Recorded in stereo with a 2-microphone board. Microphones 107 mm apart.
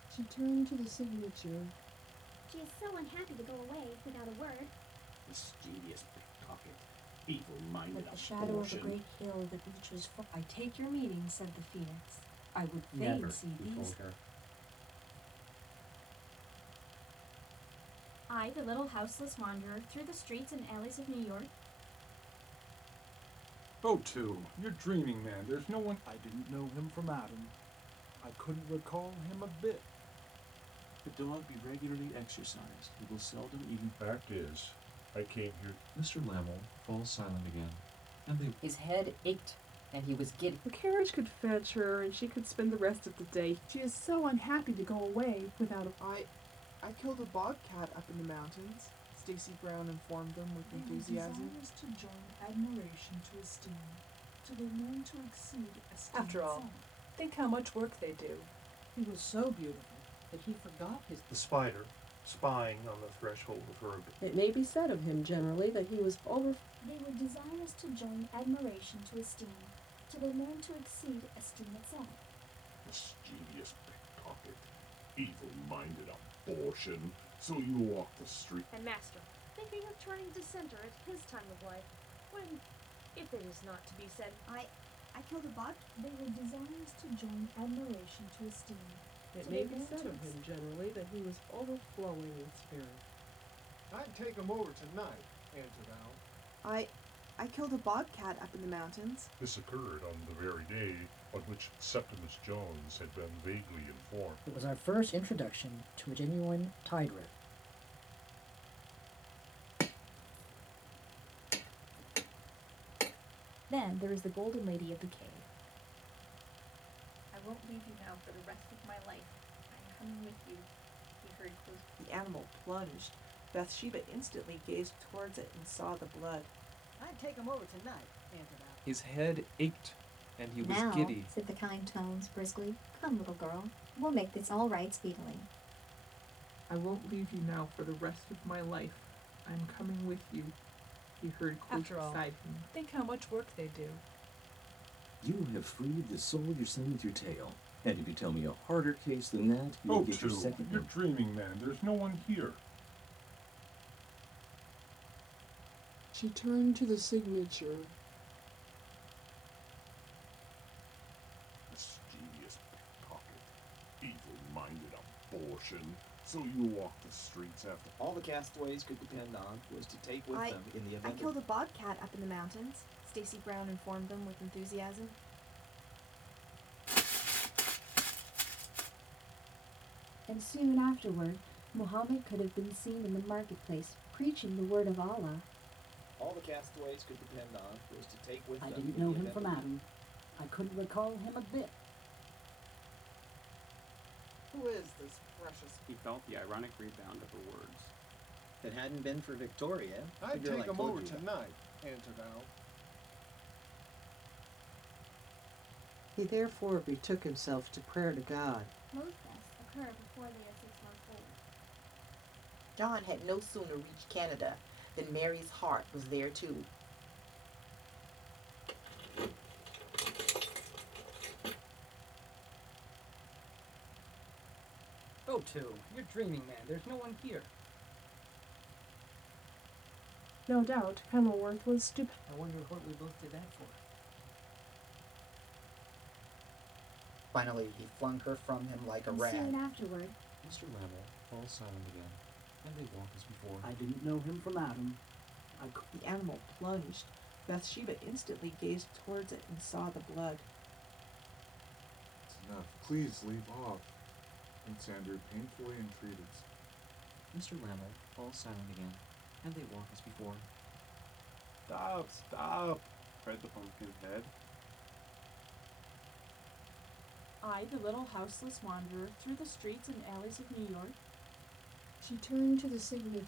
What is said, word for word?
She turned to the signature. She is so unhappy to go away without a word. Mischievous pickpocket, evil-minded abortion. Like the shadow of a great hill that reaches far. I take your meaning, said the Phoenix. I would fain Never, see these. Told her. I, the little houseless wanderer through the streets and alleys of New York. Oh, too. You're dreaming, man. There's no one... I didn't know him from Adam. I couldn't recall him a bit. The dog be regularly exercised. He will seldom even... Fact is, I came here... Mister Lamel falls silent again, and they... His head ached, and he was giddy. The carriage could fetch her, and she could spend the rest of the day. She is so unhappy to go away without a... I... I killed a bobcat up in the mountains. Stacy Brown informed them with enthusiasm. They were desirous to join admiration to esteem, till they learn to exceed esteem. After all, think how much work they do. He was so beautiful that he forgot his... The spider, spying on the threshold of her... It may be said of him generally that he was over... They were desirous to join admiration to esteem, till they learn to exceed esteem itself. Mischievous pickpocket, evil-minded abortion. So you walk the street. And Master, thinking of turning dissenter at his time of life, when, if it is not to be said, I, I killed a bot. They were desirous to join admiration to esteem. It may be said of him generally that he was overflowing in spirit. I'd take him over tonight, answered Al. I, I killed a bobcat up in the mountains. This occurred on the very day on which Septimus Jones had been vaguely informed. It was our first introduction to a genuine tide rip. Then there is the Golden Lady of the Cave. I won't leave you now for the rest of my life. I am coming with you. He hurried close. The animal plunged. Bathsheba instantly gazed towards it and saw the blood. I'd take him over tonight, answered Al. His head ached, and he was now, giddy. Said the kind tones briskly. Come, little girl. We'll make this all right speedily. I won't leave you now for the rest of my life. I am coming with you. He heard close beside him. Think how much work they do. You have freed the soul of your son with your tale. And if you tell me a harder case than that, you'll oh, get too. your second... You're dreaming, man. There's no one here. She turned to the signature. Mischievous pickpocket, evil-minded abortion. So you walk the streets after... All the castaways could depend on was to take with I, them in the event I killed of... a bobcat up in the mountains. Stacy Brown informed them with enthusiasm. And soon afterward, Muhammad could have been seen in the marketplace, preaching the word of Allah. All the castaways could depend on was to take with I them... I didn't know him from Adam. I couldn't recall him a bit. Who is this precious... He felt the ironic rebound of her words. If it hadn't been for Victoria... I'd take him over tonight, answered Al. He therefore betook himself to prayer to God. Most deaths occur before they are six months old. John had no sooner reached Canada than Mary's heart was there too. Oh, too. You're dreaming, man. There's no one here. No doubt, Kenilworth was stupid. I wonder what we both did that for. Finally, he flung her from him like a rag. Soon afterward, Mister Lamel falls silent again, and they walk as before. I didn't know him from Adam. I the animal plunged. Bathsheba instantly gazed towards it and saw the blood. It's enough. Please leave off. Prince Andrew painfully entreated. Mister Lamel falls silent again, and they walk as before. Stop, stop, cried the pumpkin's head. I, the little houseless wanderer through the streets and alleys of New York. She turned to the signature.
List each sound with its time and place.
0.1 s a woman speaking: 30° left (ahead or behind), 0.6 m
2.5 s a woman speaking: 40° left (ahead or behind), 1.4 m
5.3 s a man speaking: 30° left (ahead or behind), 0.8 m
7.9 s a woman speaking: 35° left (ahead or behind), 1.1 m
10.3 s a woman speaking: 55° left (ahead or behind), 1.5 m
12.9 s a man speaking: 55° left (ahead or behind), 2 m
18.3 s a woman speaking: 60° left (ahead or behind), 1.9 m
23.8 s a man speaking: centre (ahead or behind), 0.8 m
26.1 s a man speaking: centre (ahead or behind), 0.6 m
31.1 s a man speaking: 35° left (ahead or behind), 1.3 m
34.0 s a man speaking: 20° right (ahead or behind), 1.2 m
36.0 s a man speaking: 45° left (ahead or behind), 1.5 m
38.6 s a man speaking: 30° right (ahead or behind), 0.8 m
40.6 s a woman speaking: 20° right (ahead or behind), 0.5 m
43.7 s a woman speaking: 25° left (ahead or behind), 0.7 m
46.0 s a woman speaking: 45° left (ahead or behind), 1.1 m
50.6 s a woman speaking: 55° left (ahead or behind), 1.9 m
56.1 s a woman speaking: 25° right (ahead or behind), 1.0 m
59.0 s a woman speaking: 10° left (ahead or behind), 1.3 m
61.3 s a man speaking: 20° left (ahead or behind), 1.4 m
64.2 s a woman speaking: 35° left (ahead or behind), 0.7 m
66.8 s a woman speaking: 45° left (ahead or behind), 1.6 m
72.8 s a man speaking: 20° left (ahead or behind), 1.0 m
78.7 s a woman speaking: 10° left (ahead or behind), 0.7 m
84.5 s a woman speaking: centre (ahead or behind), 1.1 m
86.0 s a woman speaking: 50° left (ahead or behind), 1.5 m
89.3 s a woman speaking: 15° left (ahead or behind), 0.9 m
93.9 s a man speaking: 15° right (ahead or behind), 1.0 m
96.6 s a woman speaking: 25° right (ahead or behind), 0.6 m
99.4 s a man speaking: 25° right (ahead or behind), 1.0 m
104.5 s a man speaking: 20° left (ahead or behind), 0.5 m
109.8 s chopping: 25° left (ahead or behind), 0.6 m
113.7 s a woman speaking: 15° right (ahead or behind), 0.7 m
117.3 s a woman speaking: 5° left (ahead or behind), 1.5 m
122.0 s a woman speaking: 20° right (ahead or behind), 0.8 m
127.0 s a man speaking: 20° left (ahead or behind), 0.8 m
128.9 s a man speaking: centre (ahead or behind), 0.6 m
130.6 s a woman speaking: 35° left (ahead or behind), 1.3 m
136.7 s a woman speaking: 50° left (ahead or behind), 1.6 m
141.7 s a woman speaking: 5° left (ahead or behind), 0.8 m
145.2 s a man speaking: 25° left (ahead or behind), 0.7 m
149.9 s a man speaking: 15° left (ahead or behind), 1.1 m
156.1 s a woman speaking: 35° right (ahead or behind), 0.7 m
161.7 s a man speaking: 25° left (ahead or behind), 0.7 m
168.0 s a man speaking: 35° left (ahead or behind), 1.0 m
170.3 s a woman speaking: 10° right (ahead or behind), 0.8 m
176.9 s crumpling: 15° left (ahead or behind), 0.7 m
180.3 s a woman speaking: 40° left (ahead or behind), 0.8 m
186.2 s a man speaking: 50° left (ahead or behind), 1.5 m
188.6 s a man speaking: 40° left (ahead or behind), 0.8 m
194.5 s a woman speaking: 15° left (ahead or behind), 1.1 m
195.9 s a man speaking: 20° right (ahead or behind), 0.6 m
198.6 s a man speaking: 10° right (ahead or behind), 0.6 m
200.2 s a man speaking: centre (ahead or behind), 0.7 m
206.2 s a woman speaking: 30° right (ahead or behind), 0.6 m
208.9 s a woman speaking: 25° left (ahead or behind), 1.0 m
212.8 s a woman speaking: 40° right (ahead or behind), 0.8 m
218.7 s keys jangling: 65° left (ahead or behind), 1.3 m
225.3 s a man speaking: 10° left (ahead or behind), 0.8 m
230.5 s a woman speaking: 20° left (ahead or behind), 0.7 m
232.3 s a man speaking: 50° left (ahead or behind), 1.9 m
237.3 s a man speaking: 45° right (ahead or behind), 0.8 m
239.1 s a woman speaking: 50° left (ahead or behind), 1.2 m
240.4 s a man speaking: 45° right (ahead or behind), 0.8 m
243.6 s a man speaking: 20° left (ahead or behind), 1.1 m
245.9 s a woman speaking: 40° left (ahead or behind), 1.0 m
252.3 s a man speaking: 45° left (ahead or behind), 1.3 m
257.3 s a man speaking: 5° right (ahead or behind), 0.8 m
261.7 s a man speaking: 20° left (ahead or behind), 0.7 m
267.4 s a woman speaking: 45° left (ahead or behind), 0.9 m
272.0 s a woman speaking: 30° left (ahead or behind), 1.5 m